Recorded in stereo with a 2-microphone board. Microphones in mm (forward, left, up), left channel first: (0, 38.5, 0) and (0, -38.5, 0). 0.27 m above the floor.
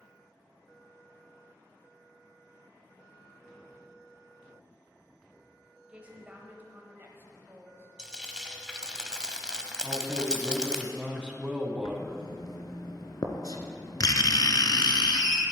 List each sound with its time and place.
5.9 s a woman speaking: 15° right (ahead or behind), 1.5 m; by 7.9 s 35° right (ahead or behind), 1.9 m
8.0 s frying: 10° right (ahead or behind), 1.1 m
9.8 s a man speaking: 15° right (ahead or behind), 1.4 m
11.8 s writing: 60° left (ahead or behind), 1.1 m